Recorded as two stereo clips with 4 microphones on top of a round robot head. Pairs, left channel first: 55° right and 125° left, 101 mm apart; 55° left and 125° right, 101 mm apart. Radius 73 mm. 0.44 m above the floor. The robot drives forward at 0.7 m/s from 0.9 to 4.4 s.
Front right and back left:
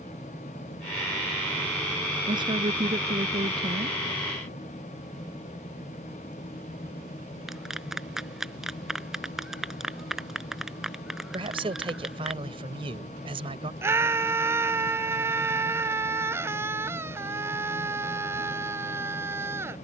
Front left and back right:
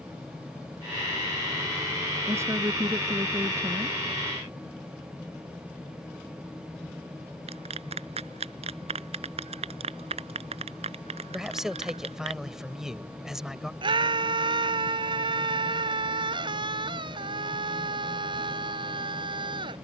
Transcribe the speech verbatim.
I'm sorry, repeat it for the third time. Perhaps he'll take it finally from you, as my guard.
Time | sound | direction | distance
2.3 | a woman speaking | 170° left | ?
7.5 | a clap | 150° right | ?
11.3 | a man speaking | 150° left | ?
13.8 | a scream | 170° right | ?